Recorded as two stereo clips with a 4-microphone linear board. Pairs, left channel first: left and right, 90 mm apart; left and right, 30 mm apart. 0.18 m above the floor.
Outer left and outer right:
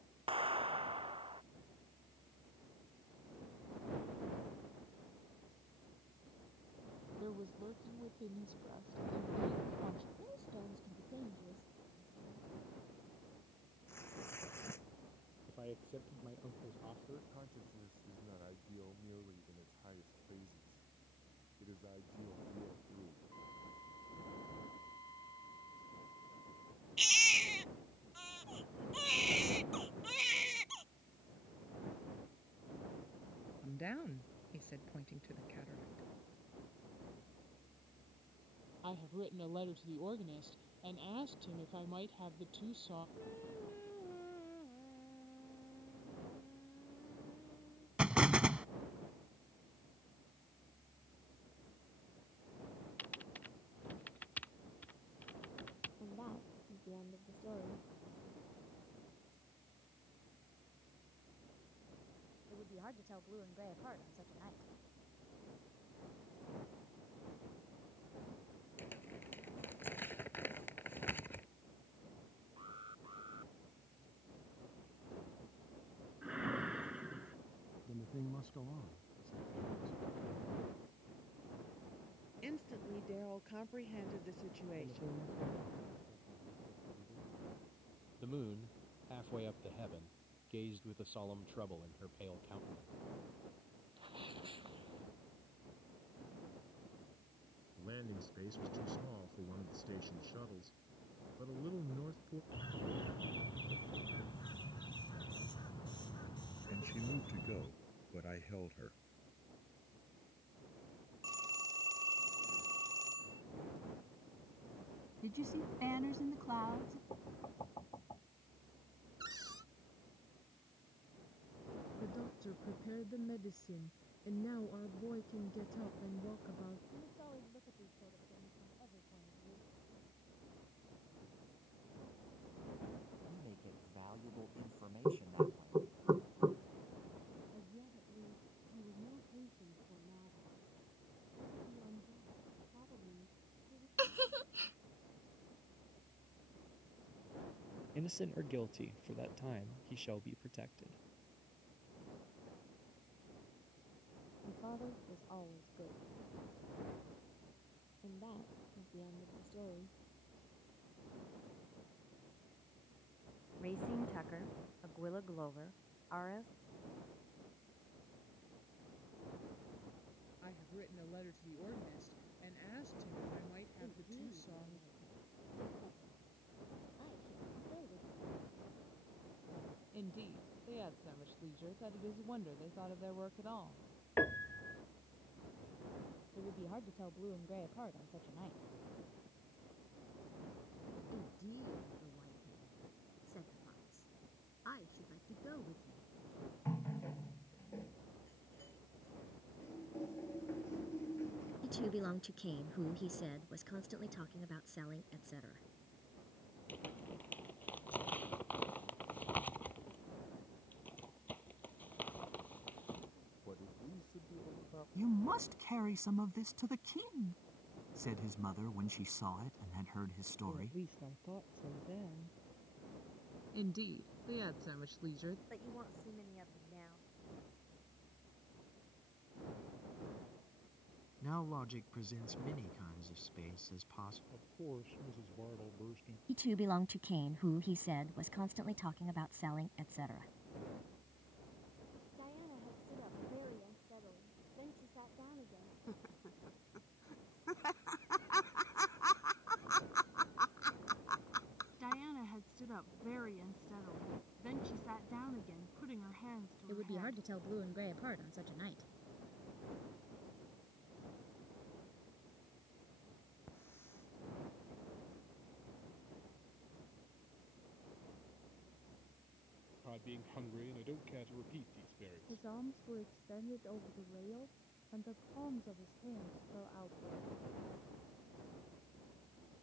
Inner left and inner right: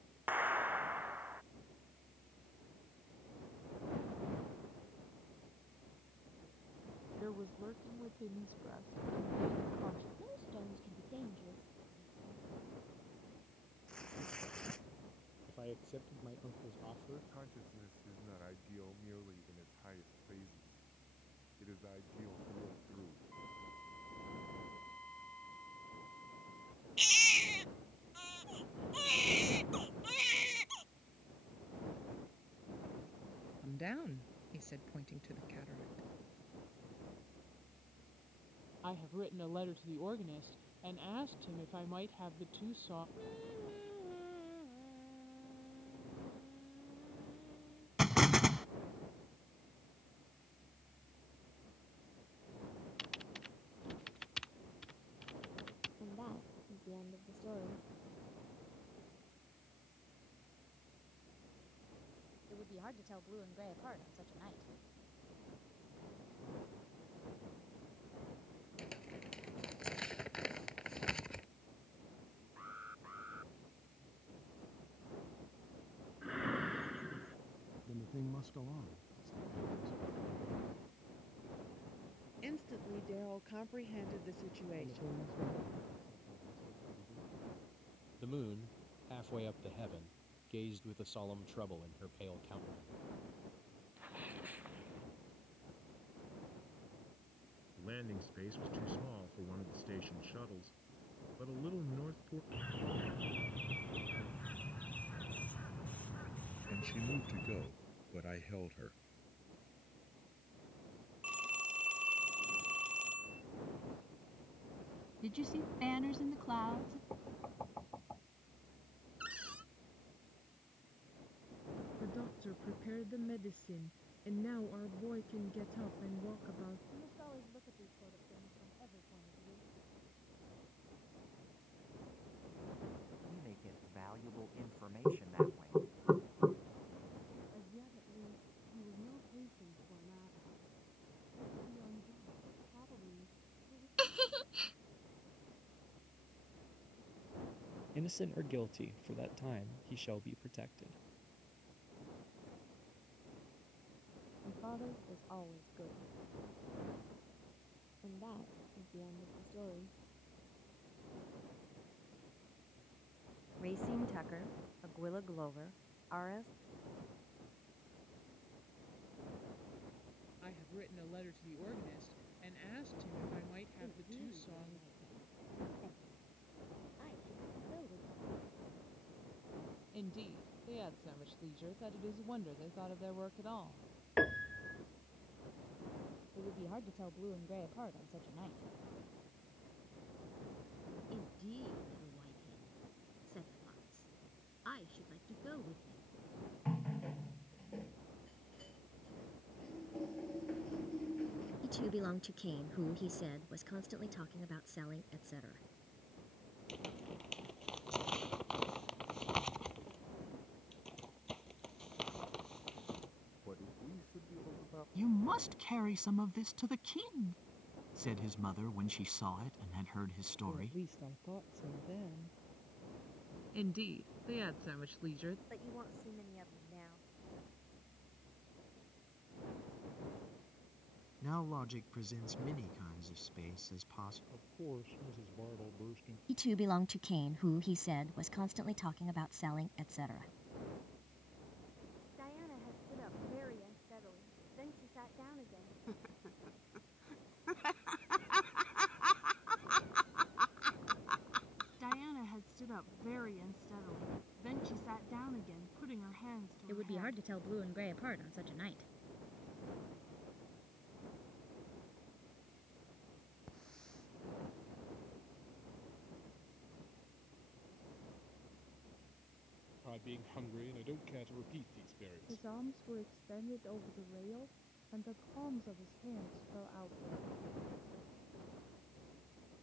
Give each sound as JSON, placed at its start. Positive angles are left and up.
{"t": 0.3, "sound": "a clap", "side_deg": -80}
{"t": 7.2, "sound": "a woman speaking", "side_deg": -80}
{"t": 10.2, "sound": "a woman speaking", "side_deg": -45}
{"t": 13.9, "sound": "tearing paper", "side_deg": 30}
{"t": 15.5, "sound": "a man speaking", "side_deg": -15}
{"t": 17.3, "sound": "a man speaking", "side_deg": -70}
{"t": 23.3, "sound": "a trumpet", "side_deg": 45}
{"t": 27.0, "sound": "a baby crying", "side_deg": -5}
{"t": 33.6, "sound": "a woman speaking", "side_deg": 15}
{"t": 38.8, "sound": "a woman speaking", "side_deg": -75}
{"t": 43.2, "sound": "singing", "side_deg": 25}
{"t": 48.0, "sound": "an explosion", "side_deg": -15}
{"t": 53.0, "sound": "typing on a keyboard", "side_deg": 15}
{"t": 56.0, "sound": "a woman speaking", "side_deg": 15}
{"t": 62.5, "sound": "a woman speaking", "side_deg": -25}
{"t": 68.8, "sound": "crumpling", "side_deg": 25}
{"t": 72.6, "sound": "an alarm", "side_deg": -70}
{"t": 76.2, "sound": "a whoosh", "side_deg": -15}
{"t": 77.9, "sound": "a man speaking", "side_deg": 10}
{"t": 82.4, "sound": "a woman speaking", "side_deg": -5}
{"t": 84.8, "sound": "a man speaking", "side_deg": -25}
{"t": 88.2, "sound": "a man speaking", "side_deg": -15}
{"t": 94.0, "sound": "a sneeze", "side_deg": -70}
{"t": 97.8, "sound": "a man speaking", "side_deg": -50}
{"t": 102.5, "sound": "a bird", "side_deg": 55}
{"t": 106.7, "sound": "a man speaking", "side_deg": 30}
{"t": 111.2, "sound": "a phone ringing", "side_deg": -40}
{"t": 115.2, "sound": "a woman speaking", "side_deg": -30}
{"t": 117.1, "sound": "knocking", "side_deg": 55}
{"t": 119.2, "sound": "a cupboard door", "side_deg": -50}
{"t": 122.0, "sound": "a woman speaking", "side_deg": 45}
{"t": 126.9, "sound": "a woman speaking", "side_deg": 60}
{"t": 133.3, "sound": "a man speaking", "side_deg": -80}
{"t": 135.1, "sound": "knocking", "side_deg": -45}
{"t": 137.5, "sound": "a woman speaking", "side_deg": -60}
{"t": 144.0, "sound": "a giggle", "side_deg": -30}
{"t": 147.9, "sound": "a man speaking", "side_deg": -5}
{"t": 154.4, "sound": "a woman speaking", "side_deg": 70}
{"t": 158.0, "sound": "a woman speaking", "side_deg": 75}
{"t": 163.6, "sound": "a woman speaking", "side_deg": 15}
{"t": 170.4, "sound": "a woman speaking", "side_deg": 35}
{"t": 173.8, "sound": "a woman speaking", "side_deg": 55}
{"t": 179.9, "sound": "a woman speaking", "side_deg": -20}
{"t": 184.2, "sound": "a piano", "side_deg": 20}
{"t": 186.3, "sound": "a woman speaking", "side_deg": 15}
{"t": 191.1, "sound": "a woman speaking", "side_deg": 35}
{"t": 196.7, "sound": "a running tap", "side_deg": 30}
{"t": 201.6, "sound": "a woman speaking", "side_deg": 5}
{"t": 206.7, "sound": "crumpling", "side_deg": 20}
{"t": 213.4, "sound": "a man speaking", "side_deg": 55}
{"t": 214.9, "sound": "a man speaking", "side_deg": -30}
{"t": 220.5, "sound": "a woman speaking", "side_deg": -15}
{"t": 223.5, "sound": "a woman speaking", "side_deg": -50}
{"t": 225.5, "sound": "a woman speaking", "side_deg": 5}
{"t": 231.2, "sound": "a man speaking", "side_deg": 10}
{"t": 234.3, "sound": "a man speaking", "side_deg": -5}
{"t": 236.3, "sound": "a woman speaking", "side_deg": -20}
{"t": 242.2, "sound": "a woman speaking", "side_deg": -80}
{"t": 245.9, "sound": "laughter", "side_deg": 40}
{"t": 251.8, "sound": "a woman speaking", "side_deg": -10}
{"t": 256.7, "sound": "a woman speaking", "side_deg": -45}
{"t": 263.5, "sound": "a hiss", "side_deg": 25}
{"t": 269.8, "sound": "a man speaking", "side_deg": -15}
{"t": 272.3, "sound": "a woman speaking", "side_deg": 25}